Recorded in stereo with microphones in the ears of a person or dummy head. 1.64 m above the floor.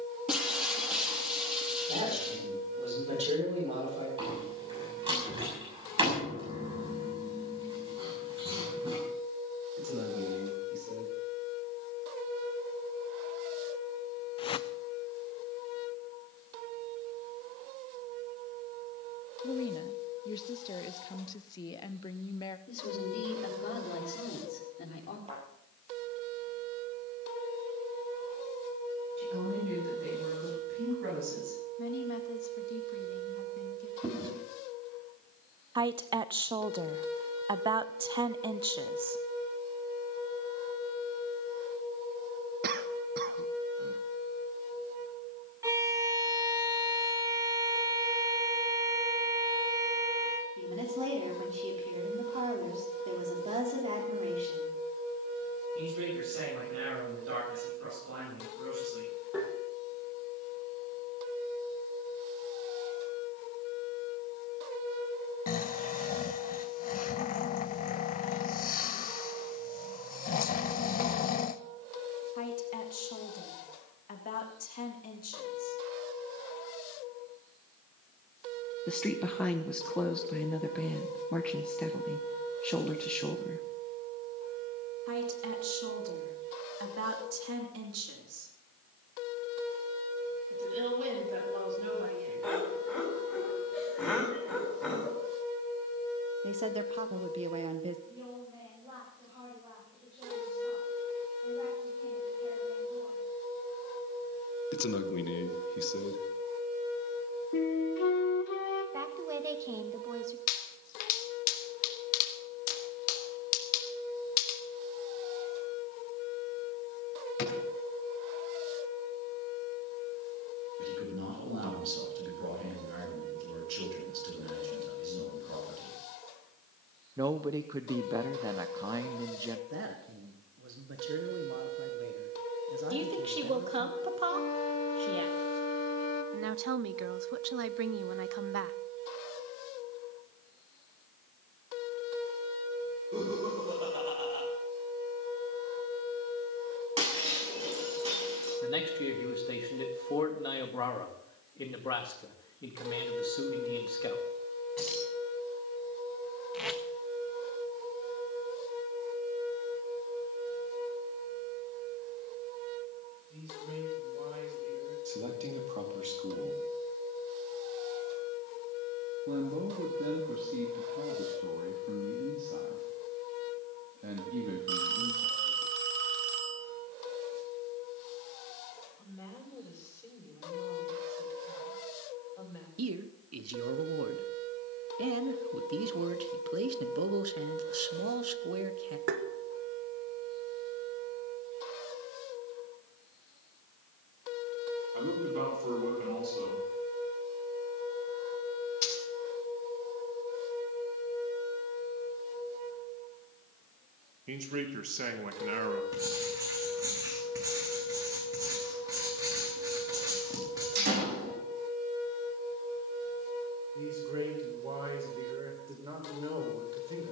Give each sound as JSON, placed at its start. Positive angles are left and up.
{"t": 0.3, "sound": "breaking glass", "side_deg": -5, "distance_m": 6.5}
{"t": 1.9, "sound": "a man speaking", "side_deg": -35, "distance_m": 6.5}
{"t": 4.2, "sound": "a door slam", "side_deg": -25, "distance_m": 7.0}
{"t": 9.8, "sound": "a man speaking", "side_deg": -85, "distance_m": 9.0}
{"t": 14.4, "sound": "a whoosh", "side_deg": 30, "distance_m": 0.6}
{"t": 19.4, "sound": "a woman speaking", "side_deg": 25, "distance_m": 0.9}
{"t": 22.7, "sound": "a woman speaking", "side_deg": 55, "distance_m": 4.5}
{"t": 25.3, "sound": "a thud", "side_deg": -35, "distance_m": 8.5}
{"t": 29.2, "sound": "a woman speaking", "side_deg": -65, "distance_m": 9.0}
{"t": 31.8, "sound": "a woman speaking", "side_deg": 60, "distance_m": 2.5}
{"t": 34.0, "sound": "chewing", "side_deg": -20, "distance_m": 2.5}
{"t": 35.8, "sound": "a woman speaking", "side_deg": -25, "distance_m": 0.6}
{"t": 42.6, "sound": "a cough", "side_deg": -55, "distance_m": 1.0}
{"t": 45.6, "sound": "a violin", "side_deg": -20, "distance_m": 1.6}
{"t": 50.6, "sound": "a woman speaking", "side_deg": -35, "distance_m": 3.5}
{"t": 55.8, "sound": "a man speaking", "side_deg": -85, "distance_m": 9.0}
{"t": 59.3, "sound": "tapping", "side_deg": -10, "distance_m": 9.0}
{"t": 65.5, "sound": "snoring", "side_deg": 45, "distance_m": 0.5}
{"t": 72.3, "sound": "a woman speaking", "side_deg": 45, "distance_m": 3.0}
{"t": 78.9, "sound": "a woman speaking", "side_deg": 5, "distance_m": 1.2}
{"t": 85.1, "sound": "a woman speaking", "side_deg": -80, "distance_m": 2.5}
{"t": 90.5, "sound": "a woman speaking", "side_deg": -45, "distance_m": 9.0}
{"t": 92.4, "sound": "laughter", "side_deg": 0, "distance_m": 9.0}
{"t": 96.4, "sound": "a woman speaking", "side_deg": -30, "distance_m": 1.1}
{"t": 98.1, "sound": "a woman speaking", "side_deg": -25, "distance_m": 7.0}
{"t": 104.7, "sound": "a man speaking", "side_deg": 65, "distance_m": 1.8}
{"t": 107.5, "sound": "a flute", "side_deg": 70, "distance_m": 2.5}
{"t": 108.9, "sound": "a woman speaking", "side_deg": -15, "distance_m": 1.4}
{"t": 110.5, "sound": "a pop", "side_deg": 55, "distance_m": 2.0}
{"t": 117.4, "sound": "a drawer", "side_deg": 70, "distance_m": 3.5}
{"t": 120.8, "sound": "a man speaking", "side_deg": -75, "distance_m": 10.0}
{"t": 127.2, "sound": "a man speaking", "side_deg": -20, "distance_m": 0.7}
{"t": 129.7, "sound": "a man speaking", "side_deg": -75, "distance_m": 1.4}
{"t": 132.9, "sound": "a woman speaking", "side_deg": -35, "distance_m": 1.8}
{"t": 134.3, "sound": "a flute", "side_deg": 55, "distance_m": 5.5}
{"t": 136.3, "sound": "a woman speaking", "side_deg": -65, "distance_m": 0.5}
{"t": 143.1, "sound": "laughter", "side_deg": -25, "distance_m": 6.5}
{"t": 147.0, "sound": "breaking glass", "side_deg": -35, "distance_m": 8.5}
{"t": 148.6, "sound": "a man speaking", "side_deg": 25, "distance_m": 2.0}
{"t": 154.8, "sound": "keys jangling", "side_deg": 5, "distance_m": 8.0}
{"t": 156.5, "sound": "tape being pulled", "side_deg": 0, "distance_m": 1.4}
{"t": 163.3, "sound": "a man speaking", "side_deg": -35, "distance_m": 6.5}
{"t": 165.1, "sound": "a man speaking", "side_deg": -35, "distance_m": 3.0}
{"t": 169.3, "sound": "a man speaking", "side_deg": -50, "distance_m": 2.0}
{"t": 174.7, "sound": "a phone ringing", "side_deg": -60, "distance_m": 2.5}
{"t": 179.0, "sound": "a woman speaking", "side_deg": 15, "distance_m": 6.0}
{"t": 182.8, "sound": "a man speaking", "side_deg": -85, "distance_m": 1.1}
{"t": 189.1, "sound": "tapping", "side_deg": -60, "distance_m": 1.2}
{"t": 194.9, "sound": "a man speaking", "side_deg": -45, "distance_m": 4.5}
{"t": 198.8, "sound": "a dropped coin", "side_deg": 75, "distance_m": 4.0}
{"t": 204.3, "sound": "a man speaking", "side_deg": -40, "distance_m": 1.3}
{"t": 205.9, "sound": "writing", "side_deg": -20, "distance_m": 3.5}
{"t": 210.8, "sound": "a door slam", "side_deg": -55, "distance_m": 9.5}
{"t": 213.8, "sound": "a man speaking", "side_deg": -25, "distance_m": 4.5}